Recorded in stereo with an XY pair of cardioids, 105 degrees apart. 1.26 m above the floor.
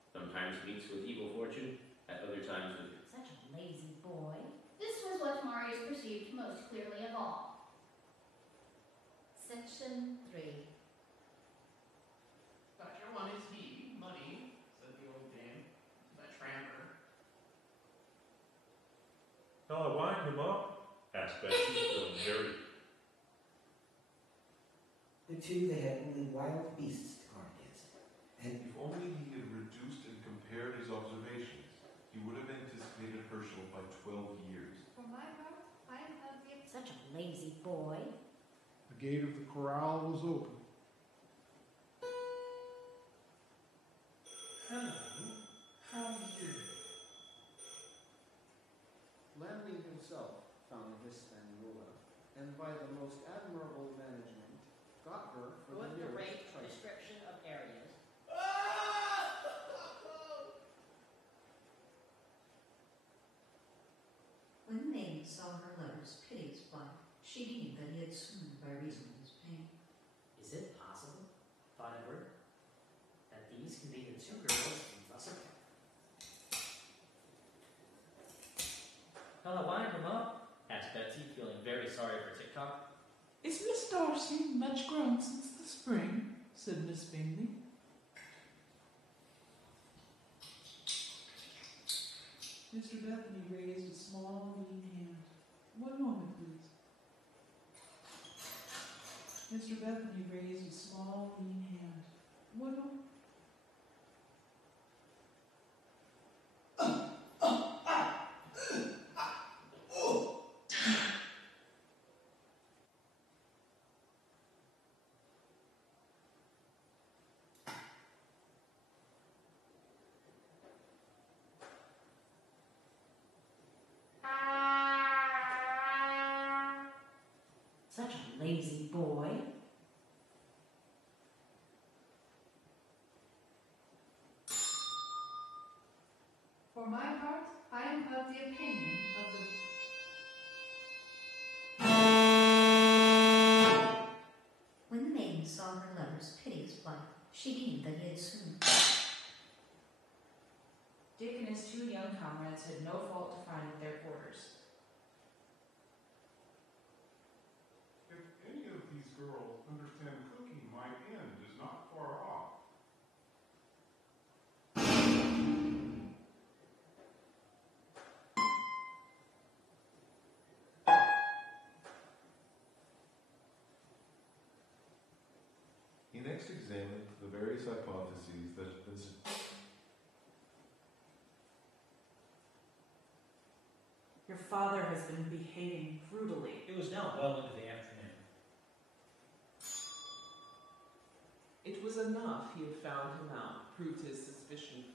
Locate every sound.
0.1 s a man speaking: 45° left, 1.1 m
3.1 s a woman speaking: 25° left, 1.1 m
4.8 s a woman speaking: 60° left, 1.4 m
9.4 s a woman speaking: 60° right, 0.6 m
12.8 s a man speaking: 60° left, 1.4 m
19.7 s a man speaking: 25° right, 0.8 m
21.5 s a giggle: 45° left, 1.3 m
25.3 s a man speaking: 50° left, 1.2 m
28.6 s a man speaking: 15° right, 1.1 m
35.0 s a woman speaking: 25° right, 0.7 m
36.7 s a woman speaking: 45° right, 0.5 m
38.9 s a man speaking: 10° right, 0.5 m
42.0 s a guitar: 5° left, 1.1 m
44.2 s a man speaking: 5° left, 0.7 m
49.3 s a man speaking: 5° left, 0.7 m
55.7 s a man speaking: 50° left, 0.7 m
58.3 s crying: 65° left, 1.0 m
64.7 s a woman speaking: 70° left, 1.3 m
70.4 s a man speaking: 15° left, 0.9 m
74.5 s scissors: 35° left, 0.7 m
79.4 s a man speaking: 65° left, 0.7 m
83.4 s a woman speaking: 15° right, 0.6 m
88.2 s chewing: 65° left, 1.5 m
92.7 s a woman speaking: 5° left, 0.7 m
97.7 s cutlery clinking: 15° left, 1.1 m
99.5 s a woman speaking: 50° left, 0.9 m
106.8 s a shout: 55° left, 1.4 m
110.7 s a gasp: 60° left, 1.6 m
117.5 s a splash: 30° right, 0.7 m
124.2 s a trumpet: 70° left, 1.3 m
127.9 s a woman speaking: straight ahead, 1.2 m
134.5 s a bell: 55° left, 0.7 m
136.8 s a woman speaking: 70° left, 1.2 m
138.5 s a violin: 45° left, 1.3 m
141.8 s an alarm: 45° left, 1.1 m
144.9 s a woman speaking: 30° left, 1.1 m
148.6 s a camera shutter: 5° right, 0.8 m
151.2 s a woman speaking: 70° left, 1.0 m
158.1 s a man speaking: 70° left, 1.3 m
164.8 s a rattle: 5° left, 0.6 m
168.4 s a guitar: 10° left, 0.7 m
170.9 s a piano: 55° left, 0.9 m
176.1 s a man speaking: 35° left, 0.6 m
179.2 s a snare drum: 70° left, 1.0 m
184.3 s a woman speaking: 45° right, 0.5 m
186.7 s a man speaking: 5° left, 1.1 m
189.6 s a bell: 55° left, 1.4 m
191.7 s a woman speaking: 60° right, 0.6 m